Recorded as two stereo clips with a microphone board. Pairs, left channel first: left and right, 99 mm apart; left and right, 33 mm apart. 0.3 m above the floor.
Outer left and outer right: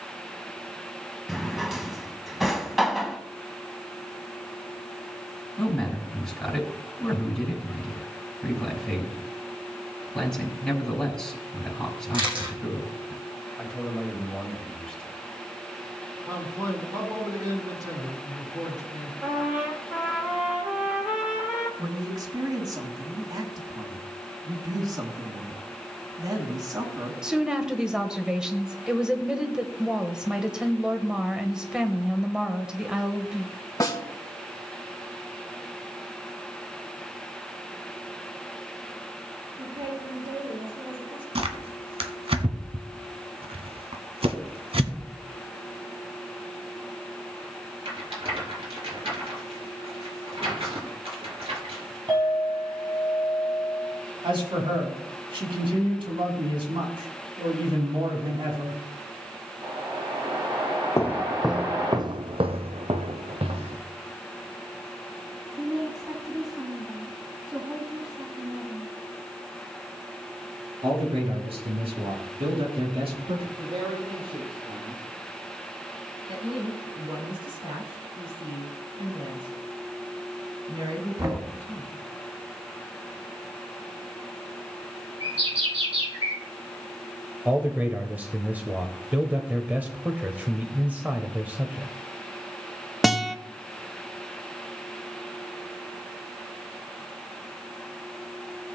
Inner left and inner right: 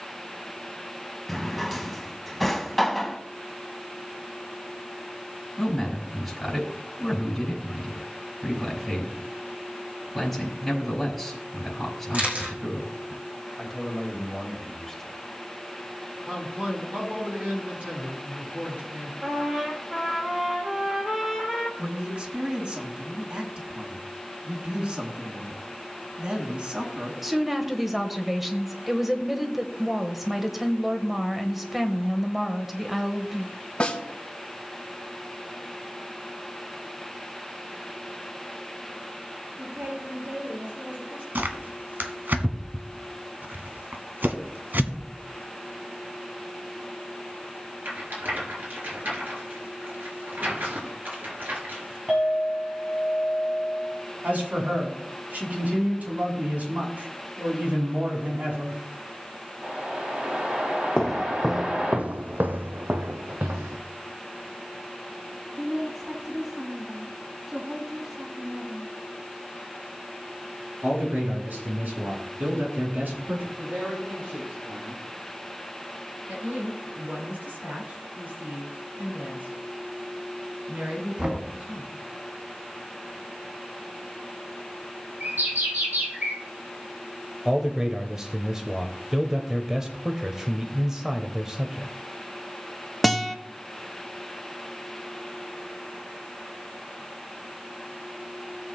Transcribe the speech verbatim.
No matter who's got it or who did it, my dear, replied Fagin, glancing nevertheless with a hawk's eye at the girl. I told him I didn't want to be used to. I'm fine. Hop over to the end of the tender and report to me. When we experience something, we act upon it. We do something with it. Then we suffer. Soon after these observations, it was admitted that Wallace might attend Lord Mar and his family on the morrow to the Isle of Bute. As for her, she continued to love me as much, or even more than ever. You may expect to be summoned then, so hold yourself in readiness. All the great artists in this walk filled up their best perfectly. Very complete one. At noon, one was dispatched, received, and read. Mary reported. All the great artists in this walk build up their best portraits from the inside of their subject.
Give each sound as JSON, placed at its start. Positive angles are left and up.
{"t": 1.3, "sound": "a drawer", "side_deg": 0, "distance_m": 1.0}
{"t": 5.6, "sound": "a man speaking", "side_deg": 5, "distance_m": 4.5}
{"t": 12.1, "sound": "a camera shutter", "side_deg": -55, "distance_m": 3.5}
{"t": 13.6, "sound": "a man speaking", "side_deg": 5, "distance_m": 1.6}
{"t": 16.2, "sound": "a man speaking", "side_deg": -40, "distance_m": 4.5}
{"t": 19.2, "sound": "a trumpet", "side_deg": -15, "distance_m": 3.5}
{"t": 21.8, "sound": "a man speaking", "side_deg": -40, "distance_m": 2.5}
{"t": 27.2, "sound": "a woman speaking", "side_deg": -10, "distance_m": 1.2}
{"t": 33.8, "sound": "a snare drum", "side_deg": 35, "distance_m": 1.8}
{"t": 39.6, "sound": "a woman speaking", "side_deg": -70, "distance_m": 5.5}
{"t": 41.4, "sound": "tearing paper", "side_deg": -75, "distance_m": 1.1}
{"t": 47.9, "sound": "a rattle", "side_deg": -80, "distance_m": 4.0}
{"t": 52.1, "sound": "a clink", "side_deg": -45, "distance_m": 5.0}
{"t": 54.2, "sound": "a man speaking", "side_deg": -60, "distance_m": 3.0}
{"t": 59.6, "sound": "a whoosh", "side_deg": -55, "distance_m": 4.5}
{"t": 61.0, "sound": "footsteps", "side_deg": 25, "distance_m": 0.7}
{"t": 65.6, "sound": "a woman speaking", "side_deg": -35, "distance_m": 2.5}
{"t": 70.8, "sound": "a man speaking", "side_deg": -70, "distance_m": 3.0}
{"t": 73.6, "sound": "a woman speaking", "side_deg": -75, "distance_m": 5.0}
{"t": 76.3, "sound": "a woman speaking", "side_deg": -65, "distance_m": 4.0}
{"t": 81.2, "sound": "knocking", "side_deg": -45, "distance_m": 2.5}
{"t": 85.2, "sound": "a bird", "side_deg": -85, "distance_m": 4.0}
{"t": 87.5, "sound": "a man speaking", "side_deg": -15, "distance_m": 0.9}
{"t": 93.0, "sound": "a guitar", "side_deg": 0, "distance_m": 0.6}